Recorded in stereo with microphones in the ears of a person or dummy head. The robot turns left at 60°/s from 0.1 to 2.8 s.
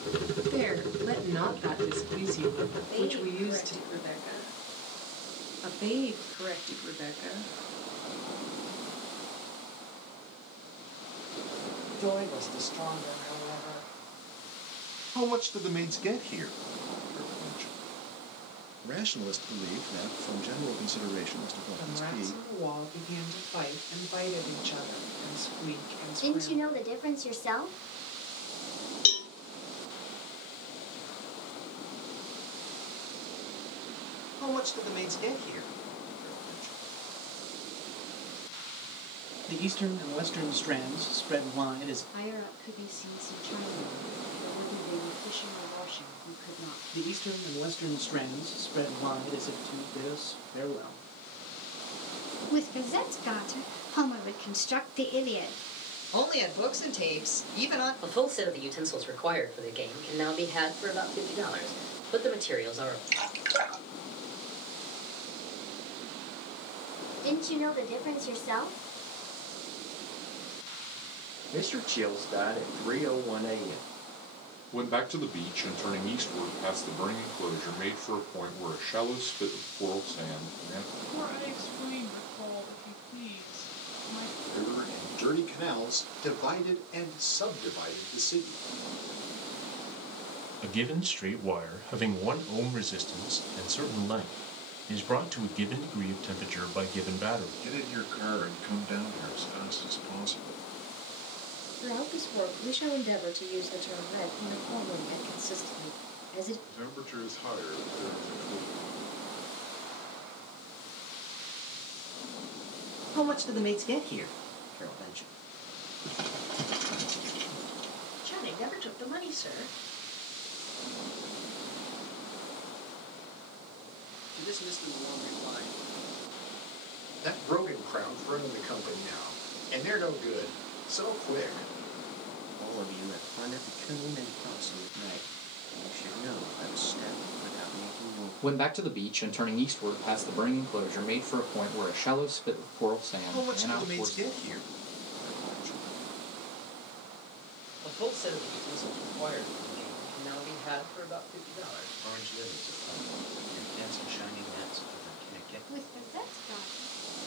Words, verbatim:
There, let not that displease you, which we used to. Rebecca. A babe corrected Rebecca. Joy was the stronger, however. How much did the maids get here? Rationalists believe that, from general consideration as to what must be... The rats on the wall began to fight and bite at each other and squeak and scream. Didn't you know the difference yourself? How much did the maids get here? The eastern and western strands spread wide as... Higher up could be seen some Chinamen, but whether they were fishing or washing, we could not. The eastern and western strands spread wide as if to bid us farewell. With Gazette's garter, Homer would construct the Iliad. Only at books and tapes, even on... A full set of the utensils required for the game can now be had for about fifty dollars, but the materials are... Didn't you know the difference yourself? Mister Chills died at three oh one a m Went back to the beach and turning eastward past the burning enclosure made for a point where a shallow spit of coral sand and... Before I explain the call, if you please, my... River and dirty canals divided and subdivided the city. A given straight wire having one ohm resistance and certain length is brought to a given degree of temperature by given battery. Get in your car and come down here as fast as possible. Throughout this work, we shall endeavor to use the term red uniformly and consistently, as it... The temperature is higher if there is a cooling. How much did the maids get here? Carol ventured. Johnny never took the money, sir. To this Mister Malone replied, that Brogan crowd's running the company now, and they're no good. So quick. All of you have fun at the canoe and crossing at night. And you should know I was stabbed without making noise. Went back to the beach and turning eastward past the burning enclosure made for a point where a shallow spit of coral sand ran out towards... How much did the maids get here? A full set of utensils required for the game can now be had for about fifty dollars. Orange lilies of fun and dancing shiny nets of them can't get... With Gazette's garden.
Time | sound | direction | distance
0.5 | a woman speaking | 55° right | 1.0 m
2.7 | a woman speaking | 30° left (ahead or behind) | 1.8 m
5.6 | a woman speaking | 10° right (ahead or behind) | 0.6 m
12.0 | a woman speaking | 30° left (ahead or behind) | 2 m
15.2 | a man speaking | 5° right (ahead or behind) | 0.8 m
18.8 | a man speaking | 55° right (ahead or behind) | 0.6 m
21.8 | a woman speaking | 40° left (ahead or behind) | 2 m
26.2 | a woman speaking | 80° left | 1.0 m
29.1 | a cowbell | 45° left (ahead or behind) | 0.7 m
34.4 | a man speaking | 25° left (ahead or behind) | 1.8 m
39.5 | a man speaking | 10° right (ahead or behind) | 0.8 m
42.1 | a woman speaking | 60° left (ahead or behind) | 0.9 m
46.9 | a man speaking | 60° left (ahead or behind) | 0.8 m
52.5 | a woman speaking | 65° left (ahead or behind) | 0.9 m
56.1 | a woman speaking | 70° left (ahead or behind) | 0.9 m
58.0 | a man speaking | 5° right (ahead or behind) | 1.4 m
63.1 | dripping | 20° right (ahead or behind) | 0.7 m
67.2 | a woman speaking | 80° left | 2 m
71.5 | a man speaking | 15° right (ahead or behind) | 1.0 m
74.7 | a man speaking | 25° left (ahead or behind) | 1.0 m
80.9 | a woman speaking | 75° left (ahead or behind) | 1.3 m
84.4 | a man speaking | 60° left (ahead or behind) | 2 m
90.6 | a man speaking | 5° right (ahead or behind) | 0.8 m
97.6 | a man speaking | 40° right (ahead or behind) | 1.1 m
101.8 | a woman speaking | 35° left (ahead or behind) | 0.8 m
106.7 | a man speaking | 80° left | 1.3 m
113.2 | a man speaking | 10° left (ahead or behind) | 0.8 m
116.0 | crumpling | 20° right (ahead or behind) | 0.8 m
118.2 | a woman speaking | 45° left (ahead or behind) | 2 m
124.3 | a man speaking | 55° left (ahead or behind) | 0.9 m
127.2 | a man speaking | 70° left (ahead or behind) | 2 m
132.6 | a man speaking | 50° right (ahead or behind) | 0.8 m
138.4 | a man speaking | 25° left (ahead or behind) | 0.9 m
143.3 | a man speaking | 50° left (ahead or behind) | 0.9 m
147.8 | a man speaking | 35° left (ahead or behind) | 2 m
152.0 | a man speaking | 40° left (ahead or behind) | 2 m
155.7 | a woman speaking | 60° left (ahead or behind) | 1.9 m